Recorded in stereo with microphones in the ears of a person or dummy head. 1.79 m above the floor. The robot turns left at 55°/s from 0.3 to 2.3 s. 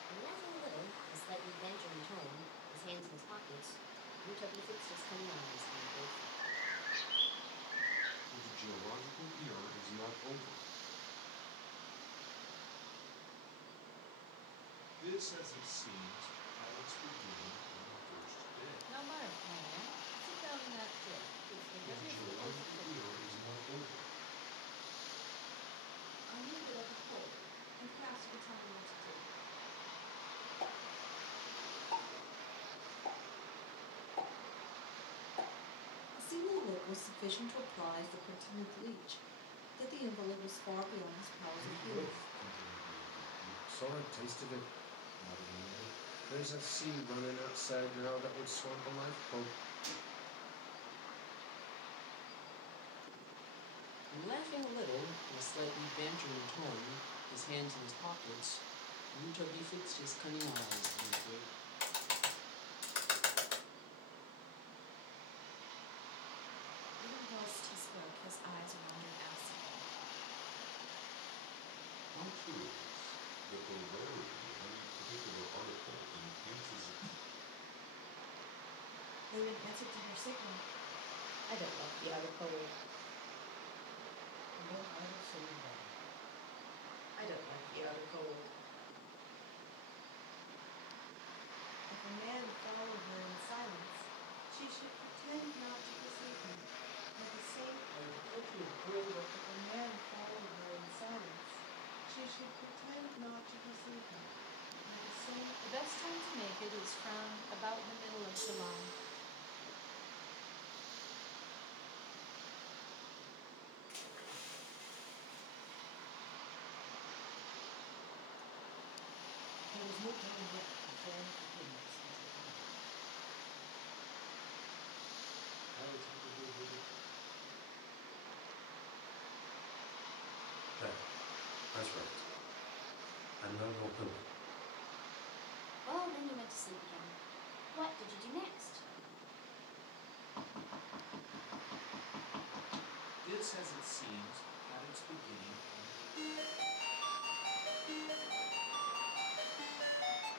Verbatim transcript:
Nothing little, a slightly bantering tone, his hands in his pockets, Utopia fixed his cunning eyes on the grateful. The geological era is not over. This, as it seems, had its beginning on the first day. Now, Mark, my man, sit down in that chair. The geological era is not over. I need it at the pole, and perhaps you can tell me what to do. A single look was sufficient to apprise the pretended leech that the invalid was far beyond his powers of healing. You saw a taste of it. There's a sea running outside now that would swamp a lifeboat. Laughing a little, in a slightly bantering tone, his hands in his pockets, Utopia fixed his cunning eyes on the gate. Even whilst he spoke, his eyes wandered absently. How true it is that the rarity of any particular article enhances it. They would answer to her signal. I don't know the article. No, I don't say that. I don't like the article. If a man followed her in silence, she should pretend not to perceive him. At the same time, if a man followed her in silence, she should pretend not to perceive him. At the same time, the best time to make it is from about the middle of July. There was no time yet to form opinions into the mind. I will take a good look at it. There. That's right. And no more pillow. Oh, then you went to sleep again. What did you do next? This, as it seems, had its beginning.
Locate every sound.
0.1 s a woman speaking: 110° left, 0.6 m; by 6.3 s straight ahead, 0.6 m
6.4 s a bird: 20° right (ahead or behind), 1.7 m
8.3 s a man speaking: 10° left (ahead or behind), 0.8 m
15.0 s a man speaking: 60° right (ahead or behind), 0.9 m
18.9 s a man speaking: 10° right (ahead or behind), 0.6 m
21.8 s a man speaking: 25° right (ahead or behind), 0.8 m
26.3 s a woman speaking: 65° right (ahead or behind), 1.0 m
30.6 s a pop: 35° left (ahead or behind), 1.4 m
36.1 s a woman speaking: 55° left (ahead or behind), 0.8 m
41.6 s a man speaking: 45° right (ahead or behind), 1.5 m
43.7 s a man speaking: 10° left (ahead or behind), 0.6 m
49.8 s a gunshot: 70° right (ahead or behind), 0.6 m
54.1 s a woman speaking: 45° left (ahead or behind), 0.6 m
60.4 s typing on a keyboard: 50° left (ahead or behind), 0.9 m
67.0 s a woman speaking: 50° right (ahead or behind), 0.6 m
72.1 s a man speaking: 40° right (ahead or behind), 1.3 m
77.0 s a snare drum: 5° left (ahead or behind), 0.8 m
79.3 s a woman speaking: 30° right (ahead or behind), 0.7 m
81.5 s a woman speaking: 20° right (ahead or behind), 0.6 m
84.6 s a man speaking: 45° right (ahead or behind), 1.4 m
87.2 s a woman speaking: 50° right (ahead or behind), 1.3 m
91.9 s a woman speaking: 50° right (ahead or behind), 0.9 m
97.9 s a man speaking: 35° right (ahead or behind), 1.2 m
99.3 s a woman speaking: 30° right (ahead or behind), 1.2 m
105.6 s a woman speaking: 10° right (ahead or behind), 0.6 m
108.3 s a chime: 35° right (ahead or behind), 1.3 m
113.9 s a splash: 10° left (ahead or behind), 1.4 m
119.7 s a man speaking: 45° right (ahead or behind), 1.5 m
125.7 s a man speaking: 30° right (ahead or behind), 0.7 m
130.8 s a man speaking: 60° left (ahead or behind), 1.0 m
135.9 s a woman speaking: 5° right (ahead or behind), 1.0 m
140.4 s tapping: 10° left (ahead or behind), 0.9 m
143.2 s a man speaking: 35° left (ahead or behind), 0.8 m
146.2 s a ringtone: 30° right (ahead or behind), 0.9 m